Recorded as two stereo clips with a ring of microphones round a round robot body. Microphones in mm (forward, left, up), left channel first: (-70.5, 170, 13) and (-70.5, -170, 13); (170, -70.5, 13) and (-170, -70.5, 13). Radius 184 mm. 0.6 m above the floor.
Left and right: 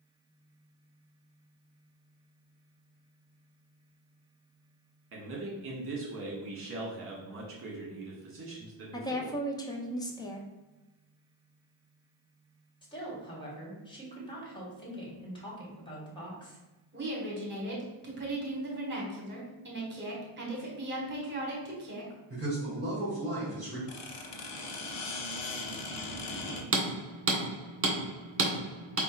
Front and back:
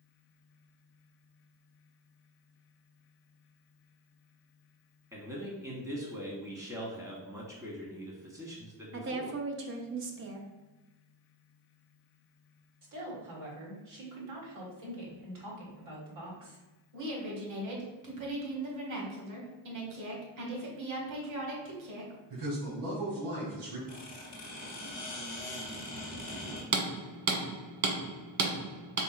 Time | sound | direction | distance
5.1 | a man speaking | 105° right | 1.3 m
8.9 | a woman speaking | 160° left | 0.6 m
12.8 | a woman speaking | 165° left | 2 m
16.9 | a woman speaking | 150° right | 1.8 m
22.3 | a man speaking | 155° right | 2 m
23.9 | a squeak | 80° left | 0.9 m
26.7 | hammering | 140° right | 1.8 m